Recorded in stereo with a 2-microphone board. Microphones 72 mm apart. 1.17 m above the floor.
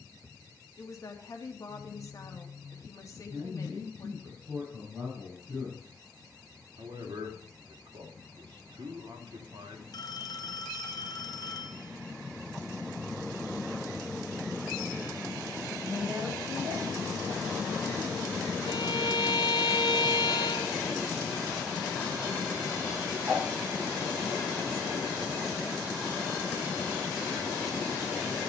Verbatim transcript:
It was that heavy bobbing saddle that he must safely make for report a level good. However, the clock was too occupied.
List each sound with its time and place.
0.8 s a woman speaking: 45° left (ahead or behind), 2 m
3.3 s a man speaking: 35° right (ahead or behind), 6.5 m
6.8 s a man speaking: 80° right, 3 m
9.9 s a phone ringing: 55° left (ahead or behind), 1.4 m
15.8 s a woman speaking: 30° right (ahead or behind), 6.5 m
18.6 s a violin: 80° left, 1.2 m
23.3 s a whoosh: 25° right (ahead or behind), 2.5 m